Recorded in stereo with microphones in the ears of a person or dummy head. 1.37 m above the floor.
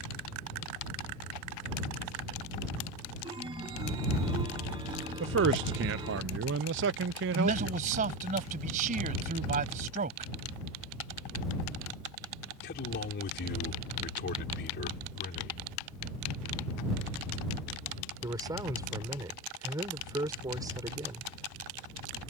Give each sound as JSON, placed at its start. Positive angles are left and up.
{"t": 3.2, "sound": "a chime", "side_deg": -25}
{"t": 5.2, "sound": "a man speaking", "side_deg": -60}
{"t": 7.3, "sound": "a man speaking", "side_deg": -45}
{"t": 12.6, "sound": "a man speaking", "side_deg": 55}
{"t": 18.2, "sound": "a man speaking", "side_deg": -20}